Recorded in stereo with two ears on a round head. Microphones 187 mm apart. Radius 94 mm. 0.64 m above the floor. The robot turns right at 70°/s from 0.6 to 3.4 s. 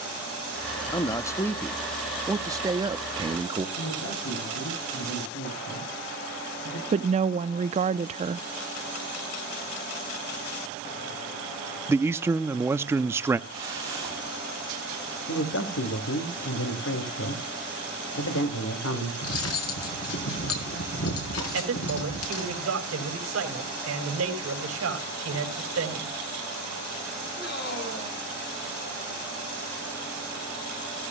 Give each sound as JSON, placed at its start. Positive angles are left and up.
{"t": 0.9, "sound": "a man speaking", "side_deg": 20, "distance_m": 0.6}
{"t": 3.8, "sound": "a man speaking", "side_deg": 75, "distance_m": 9.5}
{"t": 6.9, "sound": "a woman speaking", "side_deg": -30, "distance_m": 0.6}
{"t": 11.9, "sound": "a man speaking", "side_deg": -10, "distance_m": 0.6}
{"t": 13.5, "sound": "a whoosh", "side_deg": -15, "distance_m": 6.5}
{"t": 15.3, "sound": "a man speaking", "side_deg": 70, "distance_m": 2.0}
{"t": 19.2, "sound": "cutlery clinking", "side_deg": 80, "distance_m": 4.0}
{"t": 21.5, "sound": "a man speaking", "side_deg": -75, "distance_m": 4.0}
{"t": 27.4, "sound": "a man speaking", "side_deg": 50, "distance_m": 7.5}